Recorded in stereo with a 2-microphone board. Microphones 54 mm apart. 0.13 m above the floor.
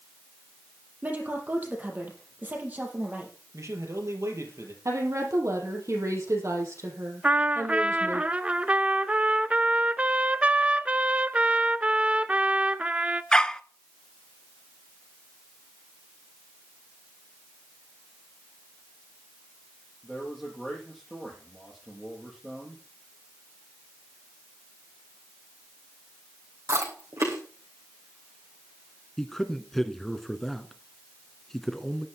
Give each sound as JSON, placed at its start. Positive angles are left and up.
{"t": 1.0, "sound": "a woman speaking", "side_deg": -35, "distance_m": 4.5}
{"t": 3.5, "sound": "a man speaking", "side_deg": -65, "distance_m": 4.0}
{"t": 4.8, "sound": "a woman speaking", "side_deg": -65, "distance_m": 4.5}
{"t": 7.2, "sound": "a trumpet", "side_deg": -25, "distance_m": 0.5}
{"t": 13.3, "sound": "a dog barking", "side_deg": 15, "distance_m": 0.5}
{"t": 20.0, "sound": "a man speaking", "side_deg": -5, "distance_m": 4.5}
{"t": 26.7, "sound": "chewing", "side_deg": -70, "distance_m": 5.0}
{"t": 29.2, "sound": "a man speaking", "side_deg": 5, "distance_m": 1.3}